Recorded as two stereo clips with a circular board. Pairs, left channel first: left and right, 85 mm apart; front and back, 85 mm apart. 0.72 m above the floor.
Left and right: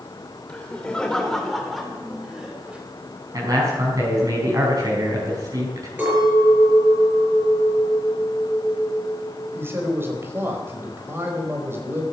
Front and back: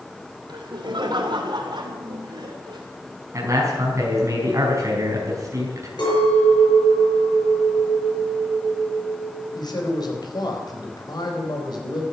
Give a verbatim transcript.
At last Pompey is made the arbitrator of the dispute. He said it was a plot to deprive him of his liberty.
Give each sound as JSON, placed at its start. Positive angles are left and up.
{"t": 0.5, "sound": "laughter", "azimuth_deg": 165, "distance_m": 3.0}
{"t": 3.3, "sound": "a man speaking", "azimuth_deg": -130, "distance_m": 5.0}
{"t": 6.0, "sound": "a clink", "azimuth_deg": -25, "distance_m": 7.5}
{"t": 9.6, "sound": "a man speaking", "azimuth_deg": -30, "distance_m": 4.5}